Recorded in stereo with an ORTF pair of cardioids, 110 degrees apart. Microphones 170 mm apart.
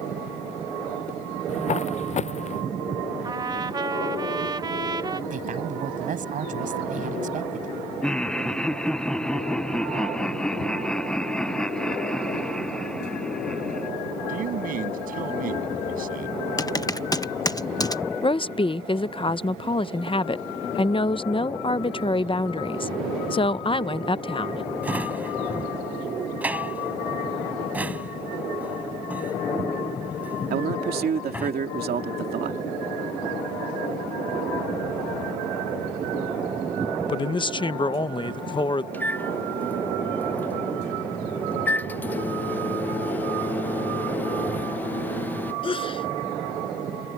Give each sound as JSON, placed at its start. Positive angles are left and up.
{"t": 1.5, "sound": "footsteps", "azimuth_deg": 45}
{"t": 3.2, "sound": "a trumpet", "azimuth_deg": -25}
{"t": 5.3, "sound": "a man speaking", "azimuth_deg": -50}
{"t": 8.0, "sound": "laughter", "azimuth_deg": 5}
{"t": 14.3, "sound": "a man speaking", "azimuth_deg": -55}
{"t": 16.6, "sound": "typing on a keyboard", "azimuth_deg": 20}
{"t": 18.2, "sound": "a woman speaking", "azimuth_deg": 30}
{"t": 24.8, "sound": "a drawer", "azimuth_deg": -10}
{"t": 30.5, "sound": "a man speaking", "azimuth_deg": -65}
{"t": 37.1, "sound": "a man speaking", "azimuth_deg": 30}
{"t": 38.9, "sound": "a microwave", "azimuth_deg": 10}
{"t": 45.6, "sound": "a sneeze", "azimuth_deg": 30}